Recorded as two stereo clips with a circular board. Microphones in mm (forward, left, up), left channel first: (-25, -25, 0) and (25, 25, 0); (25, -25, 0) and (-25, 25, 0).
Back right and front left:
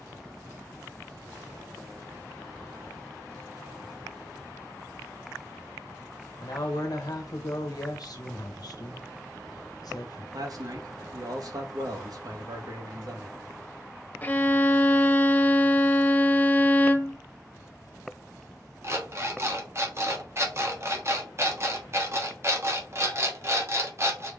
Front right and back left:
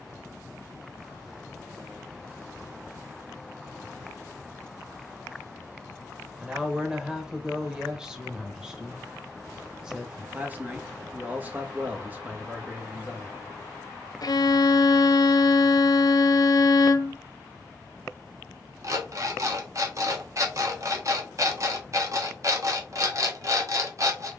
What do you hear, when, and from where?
6.4 s a woman speaking: 145° right, 1.2 m
10.3 s a man speaking: 70° left, 1.5 m
14.2 s a violin: 70° right, 0.5 m
18.8 s an alarm clock: 95° left, 1.2 m